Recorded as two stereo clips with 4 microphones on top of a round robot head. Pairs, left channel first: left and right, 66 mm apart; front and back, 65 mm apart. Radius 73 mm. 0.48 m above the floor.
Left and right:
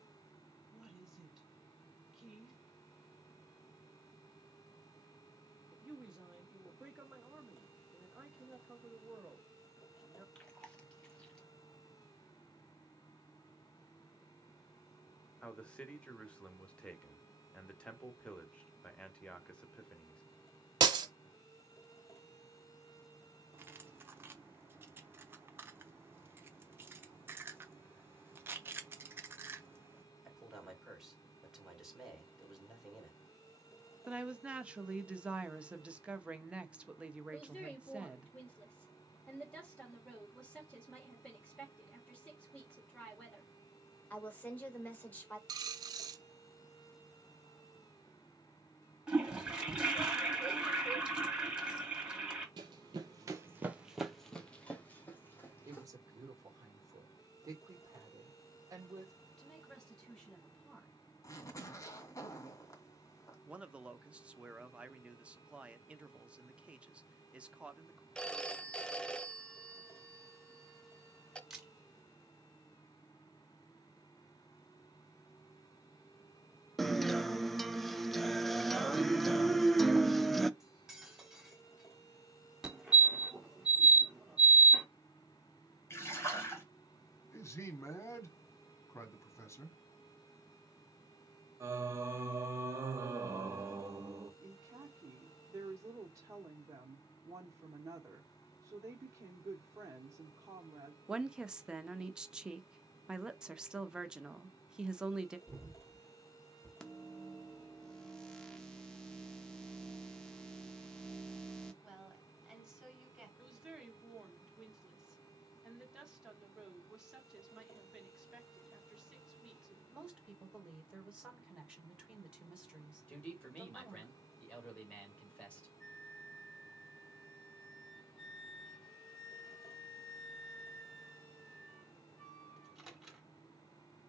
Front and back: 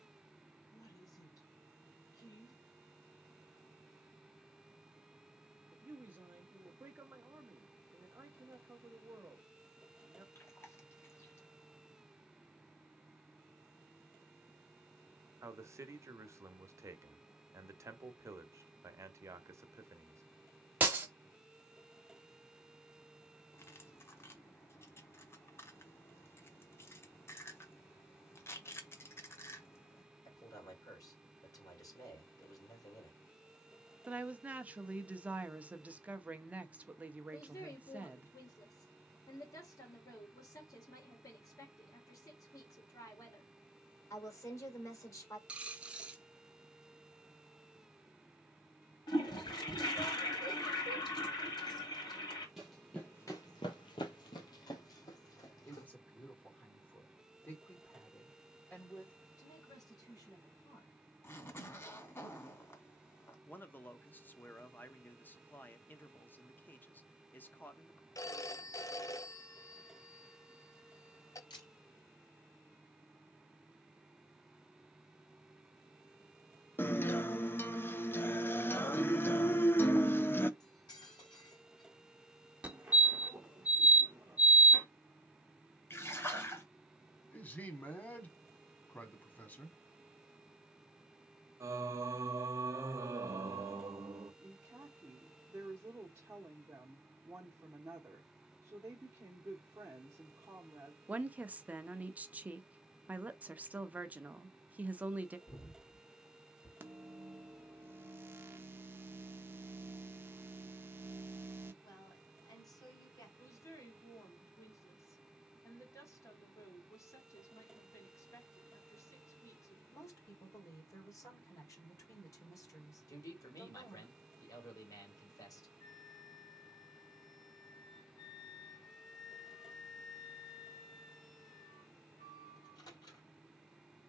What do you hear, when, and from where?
0.7 s a woman speaking: 10° right, 3 m
5.7 s a man speaking: 155° right, 0.8 m
10.3 s chewing: 20° left, 1.5 m
15.4 s a man speaking: 160° left, 1.0 m
20.8 s breaking glass: 110° right, 0.9 m
23.5 s cutlery clinking: 40° right, 0.9 m
30.2 s a man speaking: 10° right, 2.5 m
34.1 s a woman speaking: 140° right, 0.8 m
37.3 s a woman speaking: 15° left, 2.0 m
44.1 s a woman speaking: 30° left, 2 m
45.5 s a dropped coin: 105° right, 0.5 m
49.1 s a toilet flushing: 15° right, 2 m
52.6 s running footsteps: 95° right, 1.0 m; by 55.9 s 35° left, 2.0 m
55.6 s a woman speaking: 65° right, 1.5 m
59.4 s a woman speaking: 10° left, 2.5 m
61.2 s a zipper: 50° left, 1.7 m
63.5 s a man speaking: 30° right, 0.8 m
68.2 s a phone ringing: 15° left, 0.6 m
71.5 s a camera shutter: 5° right, 2 m
76.8 s a guitar: 5° left, 0.6 m
80.6 s cutlery clinking: 5° right, 2.5 m
82.6 s a fire alarm: 155° right, 1.7 m
85.9 s a splash: 45° left, 2.5 m
87.3 s a man speaking: 60° left, 1.7 m
91.6 s singing: 135° right, 0.8 m
94.4 s a woman speaking: 115° right, 1.1 m
101.1 s a woman speaking: 155° right, 0.7 m
105.5 s breathing: 5° right, 2.5 m
106.8 s a microwave: 160° left, 0.9 m
111.8 s a woman speaking: 5° right, 2.5 m
113.4 s a woman speaking: 15° right, 2.0 m
119.9 s a woman speaking: 20° right, 2.5 m
123.1 s a man speaking: 20° left, 2 m
125.8 s a flute: 5° left, 2 m
132.6 s a microwave: 5° right, 2 m